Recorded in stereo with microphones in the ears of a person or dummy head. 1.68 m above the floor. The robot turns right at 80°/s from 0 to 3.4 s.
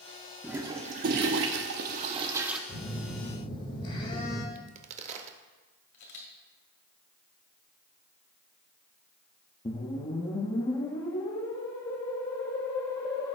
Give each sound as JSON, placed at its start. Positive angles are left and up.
{"t": 0.4, "sound": "a toilet flushing", "azimuth_deg": -175, "distance_m": 0.9}
{"t": 2.7, "sound": "a phone buzzing", "azimuth_deg": -25, "distance_m": 3.0}
{"t": 4.5, "sound": "a crack", "side_deg": -40, "distance_m": 0.9}
{"t": 5.9, "sound": "a camera shutter", "side_deg": 60, "distance_m": 1.9}
{"t": 9.7, "sound": "a whoosh", "side_deg": 20, "distance_m": 1.0}